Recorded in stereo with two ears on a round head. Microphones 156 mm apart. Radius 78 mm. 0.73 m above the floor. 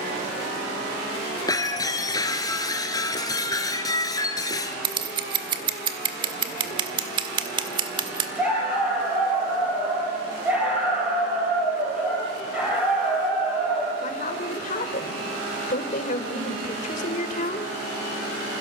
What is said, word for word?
Don't they have any pictures in your town?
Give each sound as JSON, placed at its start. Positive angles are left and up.
{"t": 1.5, "sound": "breaking glass", "side_deg": 20, "distance_m": 2.0}
{"t": 4.8, "sound": "scissors", "side_deg": -30, "distance_m": 1.7}
{"t": 8.4, "sound": "a dog barking", "side_deg": -5, "distance_m": 7.5}
{"t": 14.0, "sound": "a woman speaking", "side_deg": 45, "distance_m": 2.0}